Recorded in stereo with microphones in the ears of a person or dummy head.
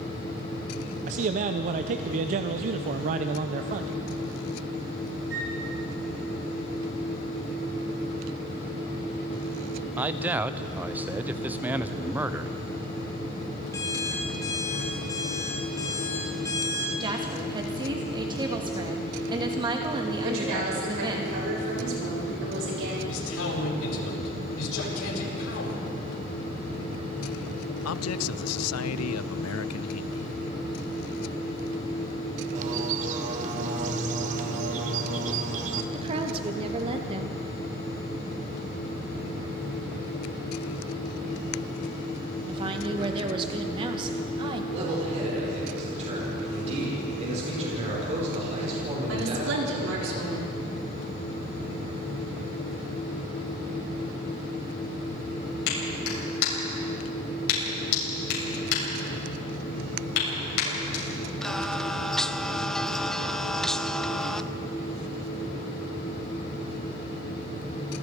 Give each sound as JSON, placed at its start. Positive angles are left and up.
{"t": 1.1, "sound": "a man speaking", "side_deg": -40, "distance_m": 0.7}
{"t": 5.3, "sound": "a flute", "side_deg": -90, "distance_m": 5.5}
{"t": 10.0, "sound": "a man speaking", "side_deg": -10, "distance_m": 0.8}
{"t": 13.7, "sound": "an alarm clock", "side_deg": 20, "distance_m": 3.0}
{"t": 17.0, "sound": "a woman speaking", "side_deg": -25, "distance_m": 2.5}
{"t": 20.2, "sound": "a woman speaking", "side_deg": -75, "distance_m": 9.0}
{"t": 23.1, "sound": "a man speaking", "side_deg": 75, "distance_m": 8.0}
{"t": 27.9, "sound": "a man speaking", "side_deg": 80, "distance_m": 0.6}
{"t": 32.5, "sound": "a bird", "side_deg": -40, "distance_m": 1.5}
{"t": 35.9, "sound": "a woman speaking", "side_deg": -30, "distance_m": 1.3}
{"t": 42.5, "sound": "a woman speaking", "side_deg": -30, "distance_m": 1.8}
{"t": 44.7, "sound": "a man speaking", "side_deg": -35, "distance_m": 5.5}
{"t": 49.1, "sound": "a woman speaking", "side_deg": -75, "distance_m": 5.0}
{"t": 55.7, "sound": "a clap", "side_deg": 65, "distance_m": 7.5}
{"t": 61.4, "sound": "singing", "side_deg": 5, "distance_m": 0.7}